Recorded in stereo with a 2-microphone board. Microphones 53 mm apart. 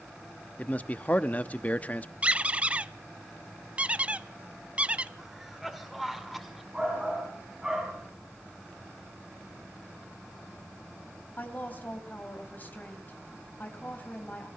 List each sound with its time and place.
0.6 s a man speaking: 30° left (ahead or behind), 0.8 m
2.2 s a squeak: 25° right (ahead or behind), 0.5 m
5.2 s a cough: 5° left (ahead or behind), 1.9 m
6.7 s a shout: 15° right (ahead or behind), 5.5 m
11.4 s a woman speaking: 35° left (ahead or behind), 3.5 m